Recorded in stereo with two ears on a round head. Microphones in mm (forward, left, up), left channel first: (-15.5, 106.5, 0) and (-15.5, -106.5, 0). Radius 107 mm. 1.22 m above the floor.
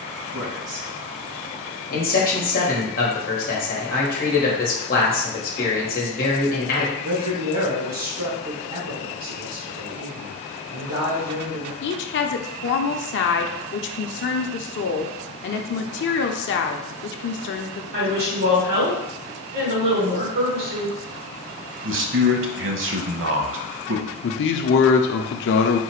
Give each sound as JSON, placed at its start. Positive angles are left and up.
{"t": 0.3, "sound": "a man speaking", "side_deg": -70, "distance_m": 1.8}
{"t": 1.9, "sound": "a man speaking", "side_deg": 40, "distance_m": 1.2}
{"t": 7.0, "sound": "a man speaking", "side_deg": -80, "distance_m": 1.2}
{"t": 11.8, "sound": "a woman speaking", "side_deg": 50, "distance_m": 0.5}
{"t": 17.9, "sound": "a woman speaking", "side_deg": -40, "distance_m": 1.8}
{"t": 21.8, "sound": "a man speaking", "side_deg": -60, "distance_m": 0.8}
{"t": 24.2, "sound": "a man speaking", "side_deg": 50, "distance_m": 0.6}